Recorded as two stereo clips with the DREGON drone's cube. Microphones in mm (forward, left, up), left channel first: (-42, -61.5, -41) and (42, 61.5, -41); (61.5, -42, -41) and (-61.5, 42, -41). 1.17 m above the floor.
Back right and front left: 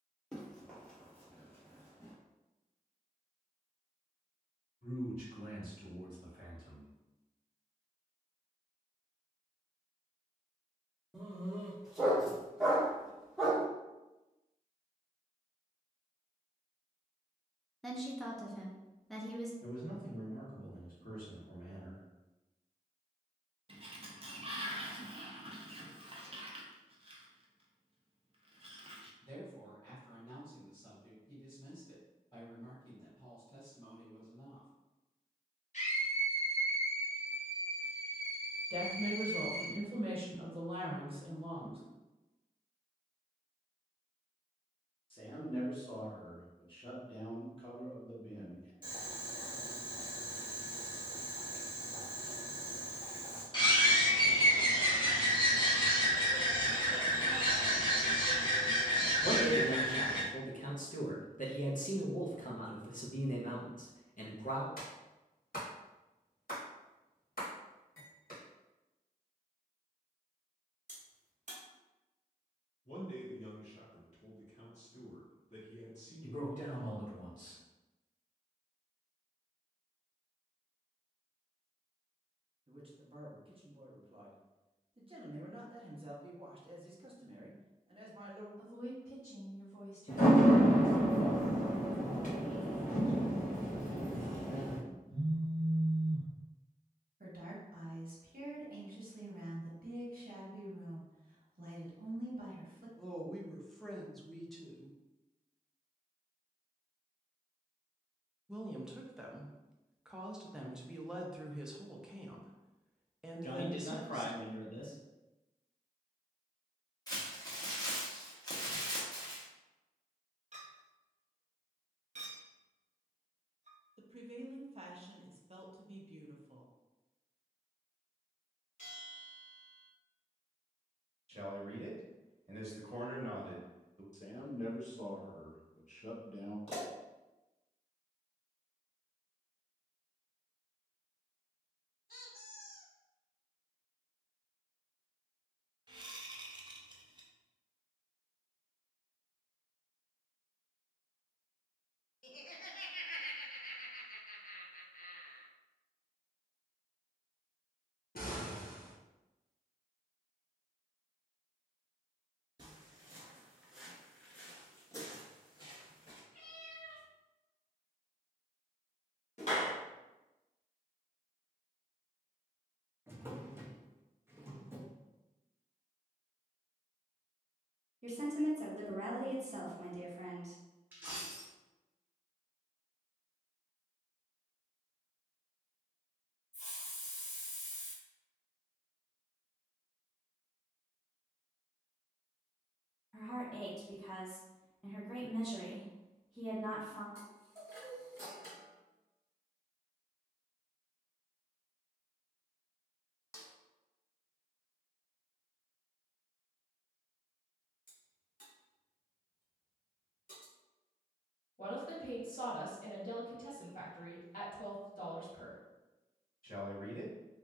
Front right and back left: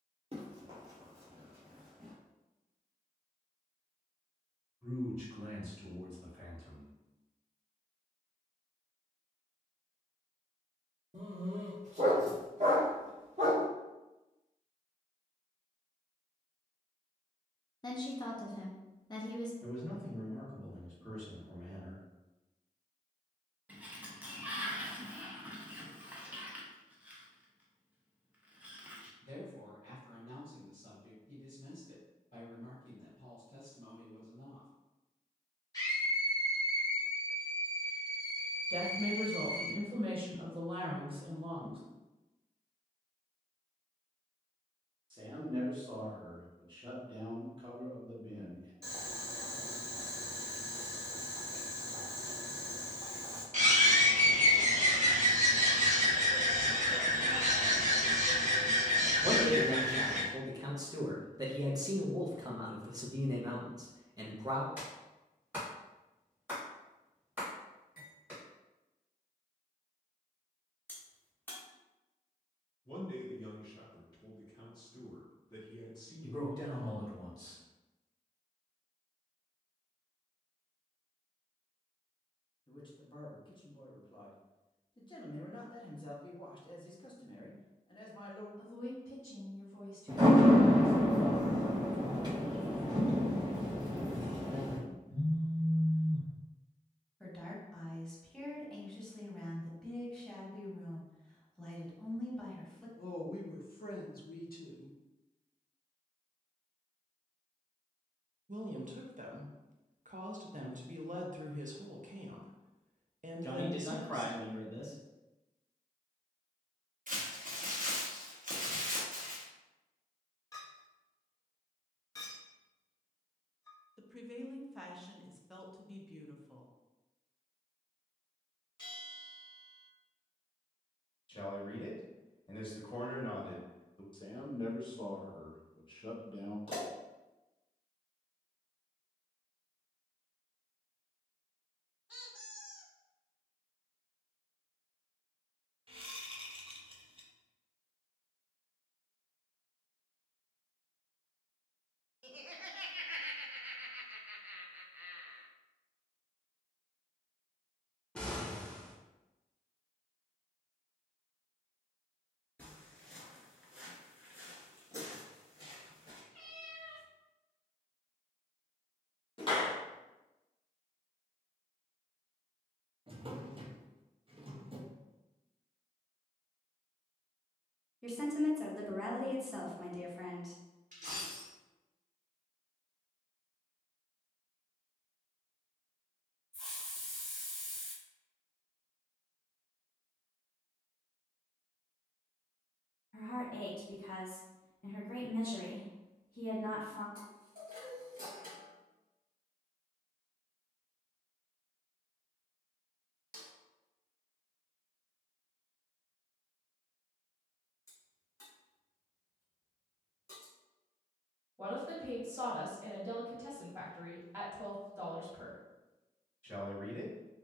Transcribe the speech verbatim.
Scrooge glanced towards the phantom. Then she thought of him, that he was... There was nothing remarkable in his person or manner. Therefore, after announcing the subject, he dismissed it by remarking that Paul's testimony was enough. Death may result from inflammation of the larynx and lungs. Sam never saw her, but shut down the cover of the bin. One day, young Jack told the Count's steward that he had seen a wolf come out of the Sabine Mountains and prowl. One day, the young shepherd told the Count's steward that he had seen... He broke down all at once. To which the barber kitchen boy replied, "The gentleman will not let himself be washed as is customary, and as my lord..." Avoid pitching your voice to... Her dark eyes peered anxiously around the big, shadowy room, lighted only by her flick... Oh, we were friends, we two. William took them, caused them to be led through his whole camp, and Johnny did not cry when he heard this. The prevailing fashion is felt to be beautiful. Shall I read it? And as the coroner nodded, Sam never saw her, but shut down. Your sentiments are liberality itself, my dear friend. Her heart ached because, in her great misery, he had not found... What if they paid sawdust in a delicatessen factory at twelve dollars per? Shall I read it?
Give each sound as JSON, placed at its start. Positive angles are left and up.
{"t": 0.3, "sound": "running footsteps", "azimuth_deg": 150, "distance_m": 1.4}
{"t": 4.8, "sound": "a man speaking", "azimuth_deg": -125, "distance_m": 1.9}
{"t": 11.1, "sound": "a dog barking", "azimuth_deg": 145, "distance_m": 0.9}
{"t": 17.8, "sound": "a woman speaking", "azimuth_deg": -40, "distance_m": 0.6}
{"t": 19.6, "sound": "a man speaking", "azimuth_deg": -125, "distance_m": 1.4}
{"t": 23.7, "sound": "a sliding door", "azimuth_deg": 70, "distance_m": 0.5}
{"t": 29.2, "sound": "a woman speaking", "azimuth_deg": -60, "distance_m": 1.9}
{"t": 35.7, "sound": "a scream", "azimuth_deg": -100, "distance_m": 0.6}
{"t": 38.7, "sound": "a woman speaking", "azimuth_deg": 100, "distance_m": 0.9}
{"t": 45.1, "sound": "a man speaking", "azimuth_deg": -165, "distance_m": 1.0}
{"t": 48.8, "sound": "boiling", "azimuth_deg": -120, "distance_m": 1.6}
{"t": 53.5, "sound": "a bird", "azimuth_deg": 175, "distance_m": 1.0}
{"t": 59.2, "sound": "a man speaking", "azimuth_deg": -150, "distance_m": 0.8}
{"t": 64.8, "sound": "a clap", "azimuth_deg": -135, "distance_m": 1.6}
{"t": 68.0, "sound": "cutlery clinking", "azimuth_deg": -55, "distance_m": 1.5}
{"t": 70.9, "sound": "a crack", "azimuth_deg": 40, "distance_m": 1.0}
{"t": 72.8, "sound": "a man speaking", "azimuth_deg": -95, "distance_m": 1.1}
{"t": 76.2, "sound": "a man speaking", "azimuth_deg": -95, "distance_m": 1.8}
{"t": 82.7, "sound": "a man speaking", "azimuth_deg": 15, "distance_m": 0.8}
{"t": 88.6, "sound": "a woman speaking", "azimuth_deg": -65, "distance_m": 1.0}
{"t": 90.1, "sound": "a door slam", "azimuth_deg": -150, "distance_m": 0.9}
{"t": 95.1, "sound": "a phone buzzing", "azimuth_deg": 0, "distance_m": 0.7}
{"t": 97.2, "sound": "a woman speaking", "azimuth_deg": 50, "distance_m": 1.1}
{"t": 103.0, "sound": "a woman speaking", "azimuth_deg": -35, "distance_m": 0.8}
{"t": 108.5, "sound": "a woman speaking", "azimuth_deg": 140, "distance_m": 0.6}
{"t": 113.4, "sound": "a man speaking", "azimuth_deg": -105, "distance_m": 0.8}
{"t": 117.1, "sound": "crumpling", "azimuth_deg": 170, "distance_m": 1.0}
{"t": 120.5, "sound": "a clink", "azimuth_deg": 30, "distance_m": 0.6}
{"t": 124.0, "sound": "a woman speaking", "azimuth_deg": 55, "distance_m": 0.6}
{"t": 128.8, "sound": "a bell", "azimuth_deg": -95, "distance_m": 1.3}
{"t": 131.3, "sound": "a man speaking", "azimuth_deg": 15, "distance_m": 1.0}
{"t": 134.1, "sound": "a man speaking", "azimuth_deg": -90, "distance_m": 0.9}
{"t": 136.7, "sound": "a pop", "azimuth_deg": -85, "distance_m": 2.0}
{"t": 142.1, "sound": "a squeak", "azimuth_deg": -135, "distance_m": 1.9}
{"t": 145.9, "sound": "a whoosh", "azimuth_deg": 105, "distance_m": 0.5}
{"t": 152.2, "sound": "laughter", "azimuth_deg": -135, "distance_m": 0.5}
{"t": 158.2, "sound": "an explosion", "azimuth_deg": -115, "distance_m": 0.6}
{"t": 162.6, "sound": "footsteps", "azimuth_deg": 35, "distance_m": 1.3}
{"t": 166.3, "sound": "a cat meowing", "azimuth_deg": -120, "distance_m": 1.5}
{"t": 169.4, "sound": "a clap", "azimuth_deg": -90, "distance_m": 0.9}
{"t": 173.1, "sound": "a drawer", "azimuth_deg": 120, "distance_m": 0.5}
{"t": 178.0, "sound": "a woman speaking", "azimuth_deg": 60, "distance_m": 0.9}
{"t": 180.9, "sound": "a dropped coin", "azimuth_deg": 130, "distance_m": 0.9}
{"t": 186.5, "sound": "a hiss", "azimuth_deg": -120, "distance_m": 0.8}
{"t": 193.1, "sound": "a woman speaking", "azimuth_deg": -35, "distance_m": 0.8}
{"t": 197.2, "sound": "a chime", "azimuth_deg": 125, "distance_m": 1.1}
{"t": 203.3, "sound": "a snare drum", "azimuth_deg": 165, "distance_m": 0.7}
{"t": 207.9, "sound": "a crack", "azimuth_deg": -105, "distance_m": 1.2}
{"t": 211.6, "sound": "a woman speaking", "azimuth_deg": -140, "distance_m": 1.6}
{"t": 216.4, "sound": "a man speaking", "azimuth_deg": -125, "distance_m": 1.9}